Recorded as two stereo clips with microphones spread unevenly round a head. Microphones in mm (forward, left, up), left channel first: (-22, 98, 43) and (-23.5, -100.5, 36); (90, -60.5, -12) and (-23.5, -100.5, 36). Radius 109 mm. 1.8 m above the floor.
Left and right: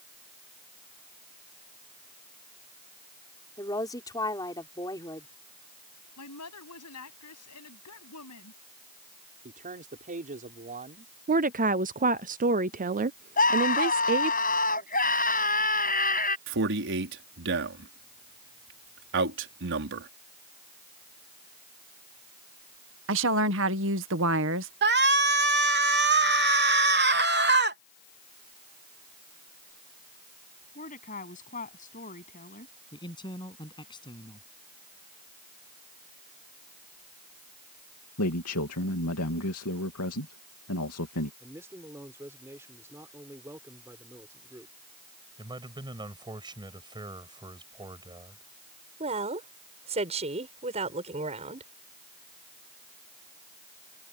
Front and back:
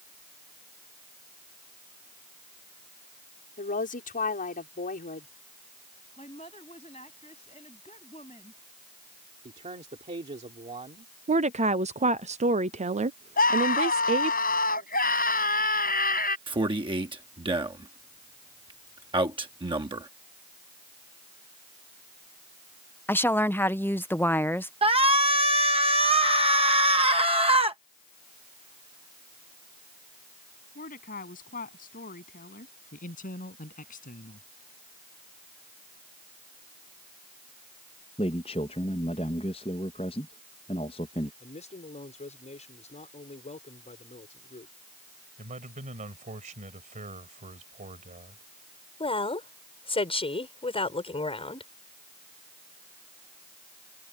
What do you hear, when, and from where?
3.6 s a woman speaking: 15° left
6.2 s a woman speaking: 85° left
9.4 s a man speaking: 140° right
11.3 s a woman speaking: 140° right
13.4 s a scream: 35° left
16.5 s a man speaking: 120° right
23.1 s a woman speaking: 55° right
24.8 s a shout: 125° right
30.8 s a woman speaking: 35° left
32.9 s a man speaking: 20° left
38.2 s a man speaking: 85° left
41.4 s a man speaking: 10° right
45.4 s a man speaking: 160° right
49.0 s a woman speaking: 25° right